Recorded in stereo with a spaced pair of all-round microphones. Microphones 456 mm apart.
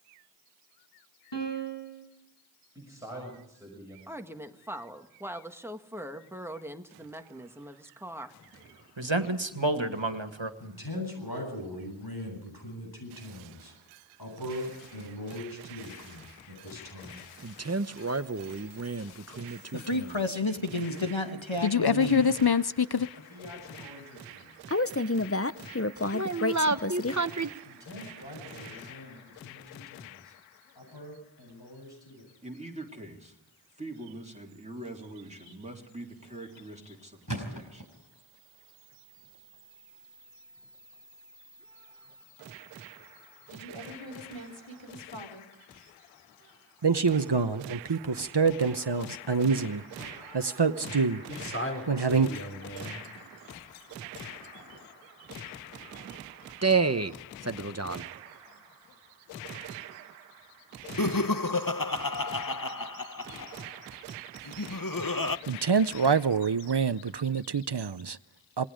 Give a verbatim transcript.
Be silent, said Ian. Argument followed, while the chauffeur burrowed into the mechanism of his car. Resentment smoldered among them for a intense rivalry ran between the two towns, Upper and Lower Tearcream at this time. Intense rivalry ran between the two towns. The Free Press in its beginnings did not attack... Did you ever hear this man speak of it? I was thinking of that, he replied My with great love, simplicity. You contra- In either case, feebleness and irresolution must be the characteristics of the station. Did you ever hear this man speak of his father? Then she was gone, and people stirred themselves uneasily, as folks do when having... Stay, said Little John. Intense rivalry ran between the two towns,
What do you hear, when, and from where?
1.3 s a piano: 70° left (ahead or behind), 5 m
2.8 s a man speaking: 5° right (ahead or behind), 7 m
4.1 s a woman speaking: 5° right (ahead or behind), 1.7 m
9.0 s a man speaking: 75° right (ahead or behind), 2.0 m
10.6 s a man speaking: 50° left (ahead or behind), 9 m
17.4 s a man speaking: 35° right (ahead or behind), 0.8 m
19.7 s a man speaking: 80° left, 2.5 m
21.6 s a woman speaking: 55° left (ahead or behind), 0.5 m
23.2 s a man speaking: 80° left, 8.5 m
24.7 s a woman speaking: 30° left (ahead or behind), 0.7 m
26.1 s a woman speaking: 40° right (ahead or behind), 1.2 m
27.6 s a man speaking: 55° left (ahead or behind), 9.5 m
32.4 s a man speaking: 15° right (ahead or behind), 3.5 m
37.3 s a thud: 40° left (ahead or behind), 4.5 m
43.5 s a woman speaking: 85° left, 4 m
46.8 s a man speaking: 60° right (ahead or behind), 0.9 m
51.3 s a man speaking: 30° left (ahead or behind), 5 m
56.6 s a man speaking: 35° right (ahead or behind), 0.8 m
61.0 s laughter: 45° left (ahead or behind), 0.9 m
65.5 s a man speaking: 60° right (ahead or behind), 0.6 m